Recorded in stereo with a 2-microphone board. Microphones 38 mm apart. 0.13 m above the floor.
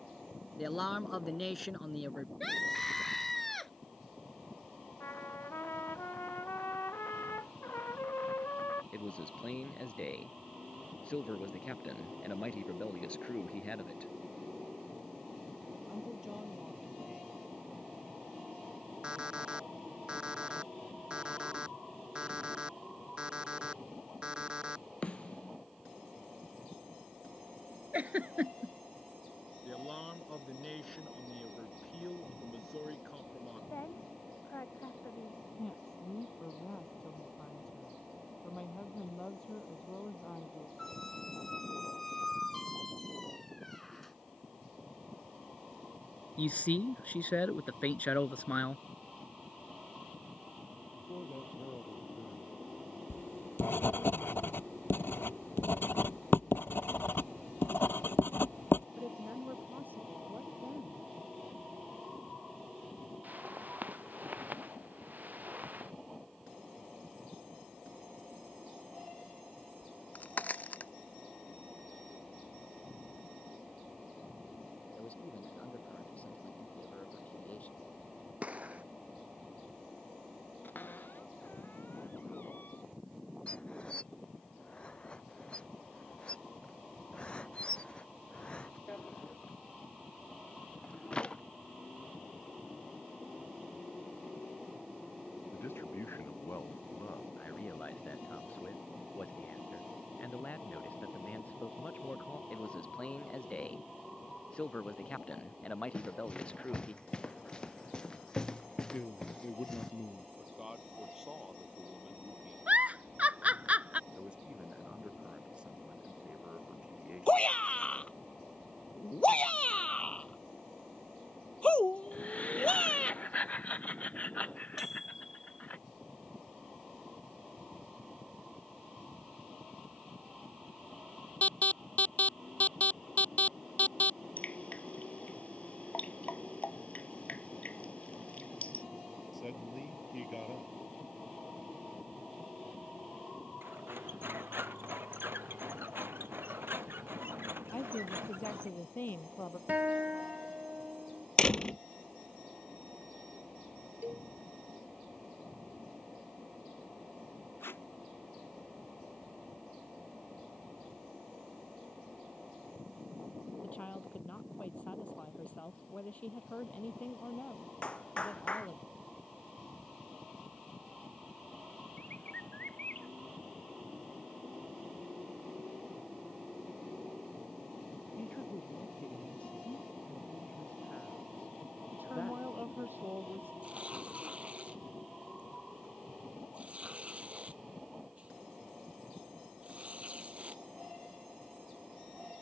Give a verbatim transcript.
The alarm of the nation on the river. It was as plain as day. Silver was the captain, and a mighty rebellious crew he had of it. Uncle John walked away. The alarm of the nation on the repeal of the Missouri Compromise. Ben, cried Kathleen. I can't sleep or rest till he finds her, for my husband loves her as well as I do. You see, she said, with a faint shadow of a smile. Before that terrible But if none were possible, what then? There was even an undercurrent of sentiment in favor of repudiation. The distribution of wealth must. I realized that, Tom Swift, was the answer, and the lad noticed that the man spoke much more calm. It was as plain as day. Silver was the captain, and a mighty rebellious crew he... Still, they would not move. But God foresaw that the woman would be... There was even an undercurrent of sentiment in favor of repudiation. Hoo-yah! Wah-yah! Hoo-wah! Suddenly, he got up. I feel just exactly the same, Robert. The child could not quite satisfy herself whether she had heard anything or no, but at all events. Beatrice was walking in steep and dangerous paths. The turmoil that... of her soul was...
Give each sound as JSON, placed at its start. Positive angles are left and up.
{"t": 0.6, "sound": "a man speaking", "side_deg": 0}
{"t": 2.4, "sound": "a scream", "side_deg": 10}
{"t": 5.0, "sound": "a trumpet", "side_deg": 80}
{"t": 8.9, "sound": "a man speaking", "side_deg": 30}
{"t": 15.9, "sound": "a woman speaking", "side_deg": -15}
{"t": 19.0, "sound": "an alarm clock", "side_deg": -25}
{"t": 25.0, "sound": "a snare drum", "side_deg": 35}
{"t": 27.9, "sound": "a giggle", "side_deg": -40}
{"t": 29.6, "sound": "a man speaking", "side_deg": 10}
{"t": 33.7, "sound": "a woman speaking", "side_deg": 80}
{"t": 35.4, "sound": "a woman speaking", "side_deg": 15}
{"t": 40.8, "sound": "a squeak", "side_deg": 5}
{"t": 46.4, "sound": "a man speaking", "side_deg": 45}
{"t": 50.9, "sound": "a man speaking", "side_deg": 40}
{"t": 53.1, "sound": "writing", "side_deg": 70}
{"t": 59.0, "sound": "a woman speaking", "side_deg": -60}
{"t": 63.2, "sound": "a whoosh", "side_deg": -50}
{"t": 69.8, "sound": "a crack", "side_deg": 45}
{"t": 74.9, "sound": "a man speaking", "side_deg": 40}
{"t": 78.4, "sound": "a gunshot", "side_deg": -40}
{"t": 80.6, "sound": "a cupboard door", "side_deg": 55}
{"t": 83.5, "sound": "dishes clattering", "side_deg": 30}
{"t": 88.9, "sound": "a drawer", "side_deg": 25}
{"t": 95.5, "sound": "a man speaking", "side_deg": 85}
{"t": 97.4, "sound": "a man speaking", "side_deg": 40}
{"t": 102.5, "sound": "a man speaking", "side_deg": 30}
{"t": 105.9, "sound": "running footsteps", "side_deg": 30}
{"t": 108.9, "sound": "a man speaking", "side_deg": 35}
{"t": 110.4, "sound": "a man speaking", "side_deg": -15}
{"t": 112.7, "sound": "a giggle", "side_deg": -40}
{"t": 114.1, "sound": "a man speaking", "side_deg": -25}
{"t": 117.3, "sound": "a shout", "side_deg": 30}
{"t": 122.1, "sound": "laughter", "side_deg": 40}
{"t": 124.8, "sound": "a microwave", "side_deg": -10}
{"t": 131.4, "sound": "an alarm", "side_deg": 45}
{"t": 134.4, "sound": "dripping", "side_deg": 40}
{"t": 139.3, "sound": "a man speaking", "side_deg": -5}
{"t": 143.6, "sound": "cutlery clinking", "side_deg": -75}
{"t": 147.7, "sound": "a woman speaking", "side_deg": 60}
{"t": 149.7, "sound": "a guitar", "side_deg": -45}
{"t": 151.4, "sound": "a door slam", "side_deg": 25}
{"t": 154.0, "sound": "a cowbell", "side_deg": -55}
{"t": 157.6, "sound": "tape being pulled", "side_deg": 75}
{"t": 163.6, "sound": "a woman speaking", "side_deg": 35}
{"t": 167.8, "sound": "a clap", "side_deg": 30}
{"t": 172.0, "sound": "a bird", "side_deg": 45}
{"t": 178.2, "sound": "a woman speaking", "side_deg": 35}
{"t": 181.9, "sound": "a woman speaking", "side_deg": -65}
{"t": 183.6, "sound": "tearing paper", "side_deg": -35}